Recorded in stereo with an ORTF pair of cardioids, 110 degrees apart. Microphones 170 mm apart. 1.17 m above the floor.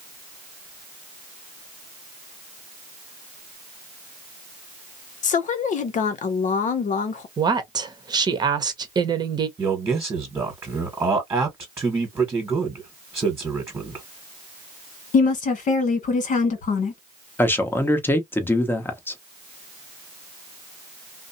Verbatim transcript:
So when they had gone a long, long... What? She asked in an engaging... Your guesses, Doctor, are apt to be pretty good, said Sir Richmond. He must have fairly put his hand upon it. I shall undertake to do that.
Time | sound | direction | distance
5.2 | a woman speaking | 50° left | 0.8 m
7.4 | a woman speaking | 25° right | 1.0 m
9.6 | a man speaking | 15° right | 1.4 m
15.1 | a woman speaking | 55° left | 1.5 m
17.4 | a man speaking | 15° left | 1.0 m